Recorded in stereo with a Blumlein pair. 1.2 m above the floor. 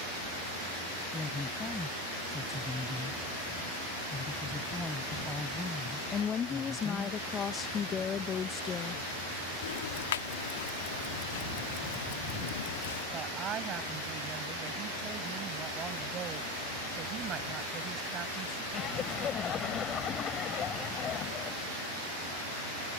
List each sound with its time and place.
1.1 s a woman speaking: 10° left
6.1 s a woman speaking: 20° left
9.6 s ticking: 60° left
13.1 s a woman speaking: 30° right
18.7 s laughter: 25° left